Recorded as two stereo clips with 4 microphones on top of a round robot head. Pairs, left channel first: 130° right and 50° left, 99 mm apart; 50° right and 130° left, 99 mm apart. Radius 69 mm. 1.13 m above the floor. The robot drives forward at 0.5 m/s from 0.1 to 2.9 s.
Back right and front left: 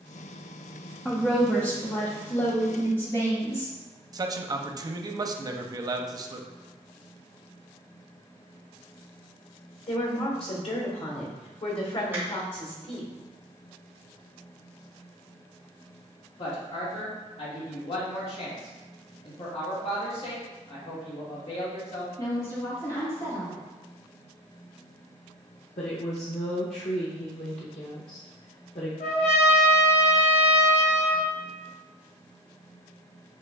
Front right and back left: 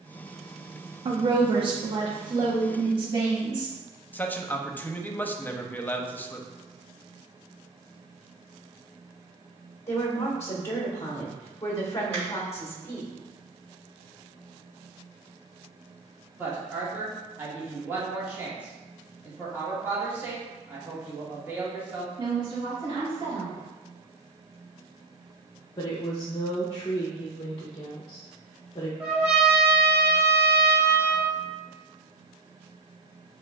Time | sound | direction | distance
1.1 | a woman speaking | 140° left | 0.5 m
4.1 | a man speaking | 15° left | 0.6 m
9.9 | a woman speaking | 115° right | 1.7 m
12.1 | a finger snap | 120° left | 2 m
16.4 | a woman speaking | 160° right | 1.7 m
22.2 | a woman speaking | 175° left | 1.5 m
25.8 | a woman speaking | 105° right | 0.7 m
29.0 | a trumpet | 155° right | 1.0 m